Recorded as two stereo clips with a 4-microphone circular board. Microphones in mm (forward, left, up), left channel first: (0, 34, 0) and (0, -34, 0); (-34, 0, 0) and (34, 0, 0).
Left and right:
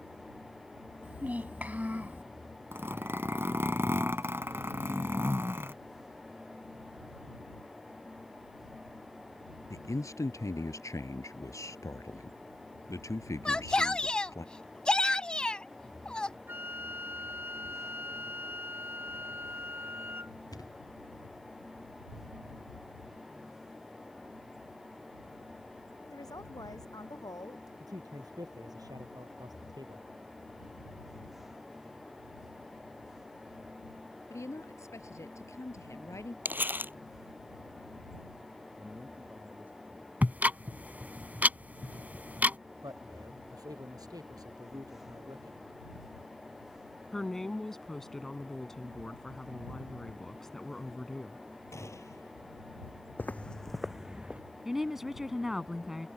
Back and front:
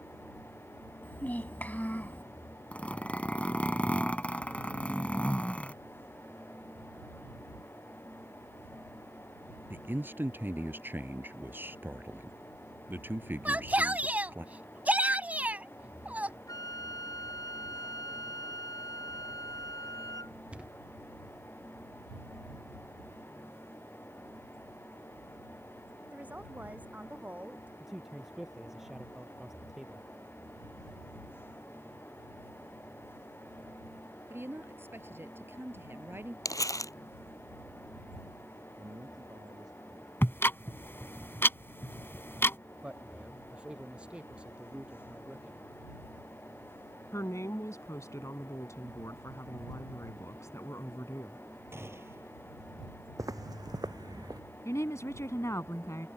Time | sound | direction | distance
1.0 | a child speaking | 140° right | ?
2.7 | a zipper | 120° right | ?
9.7 | a man speaking | 55° left | ?
13.4 | a shout | 30° left | ?
16.5 | a flute | 150° right | ?
20.5 | a thud | 70° left | ?
26.1 | a woman speaking | 65° left | ?
27.8 | a man speaking | 85° right | ?
34.3 | a woman speaking | 50° left | ?
36.5 | crumpling | 150° right | ?
38.8 | a man speaking | 25° right | ?
40.2 | ticking | 145° right | ?
42.8 | a man speaking | 75° right | ?
47.1 | a woman speaking | 175° left | ?
51.7 | a gunshot | 50° left | ?
53.2 | footsteps | 30° left | ?
54.6 | a woman speaking | 175° right | ?